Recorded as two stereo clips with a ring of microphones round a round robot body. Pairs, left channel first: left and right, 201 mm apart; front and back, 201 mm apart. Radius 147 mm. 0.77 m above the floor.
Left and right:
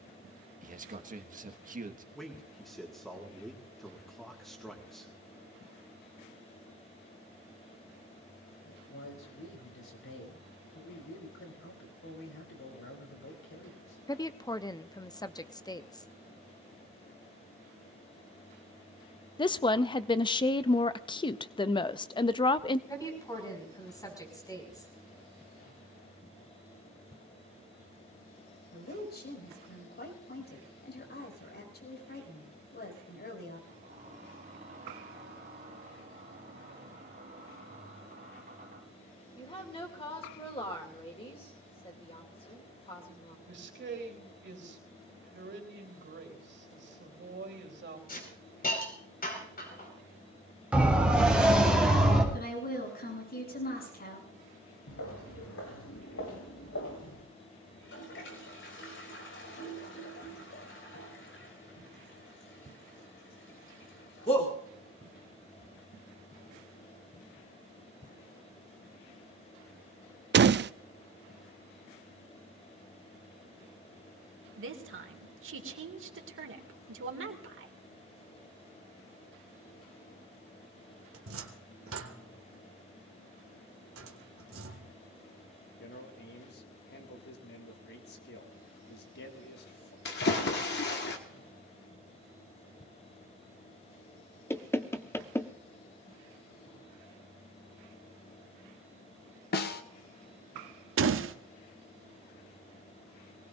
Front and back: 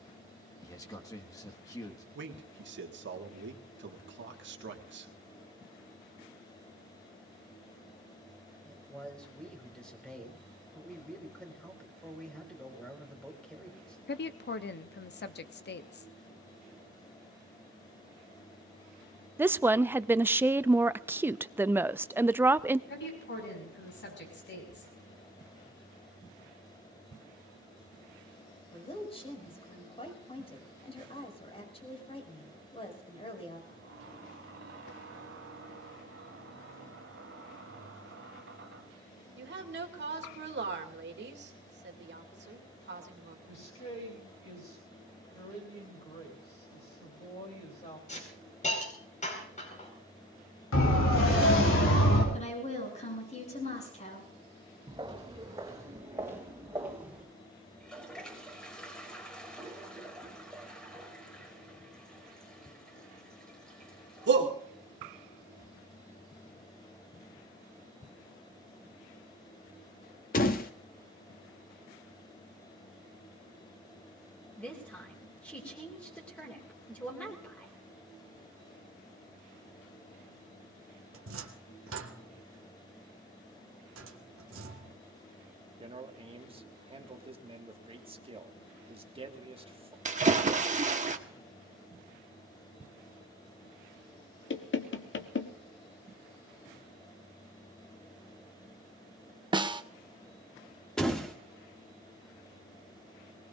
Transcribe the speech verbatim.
He has got himself killed. Wait, he said solemnly, till the clock strikes. It was we who disobeyed, but we really couldn't help it, for we had to go wherever the boat carried us. Tribute poured in from the subject states. This one had been a shade more acute than most, and the drop in tribute poured in from the subject states. Her little chin has become quite pointed, and her eyes are actually frightening, was an early up. You have no cause for alarm, ladies, said the officer, pausing long. Miss Kay is her Indian grace. The boy is out. But I will come with you to Moscow. Whoa! This time, she changed the turnip into a magpie. General Ames handled his men with great skill. His deadliest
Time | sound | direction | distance
0.6 | a man speaking | 65° right | 1.4 m
2.1 | a man speaking | straight behind | 1.7 m
8.6 | a man speaking | 85° left | 5 m
14.1 | a woman speaking | 20° left | 0.9 m
19.4 | a woman speaking | 115° left | 0.5 m
22.9 | a woman speaking | 20° left | 6 m
28.7 | a woman speaking | 60° left | 5.5 m
33.7 | a squeak | 145° right | 0.9 m
39.4 | a woman speaking | 160° left | 2.5 m
43.5 | a man speaking | 65° right | 3.5 m
48.1 | a hiss | 50° left | 5 m
50.7 | a siren | 5° right | 3.5 m
52.3 | a woman speaking | 55° left | 8.5 m
54.9 | footsteps | 110° left | 6 m
57.7 | a toilet flushing | 85° left | 5.5 m
64.3 | a shout | 155° left | 2.0 m
70.3 | a door slam | 55° right | 0.5 m
74.6 | a woman speaking | 85° right | 2.5 m
81.1 | a cupboard door | 135° right | 0.8 m
85.8 | a man speaking | 120° left | 1.8 m
90.0 | a splash | 130° left | 1.5 m
94.5 | knocking | 15° left | 1.2 m
99.5 | a snare drum | 115° left | 0.9 m
101.0 | a door slam | 85° right | 0.9 m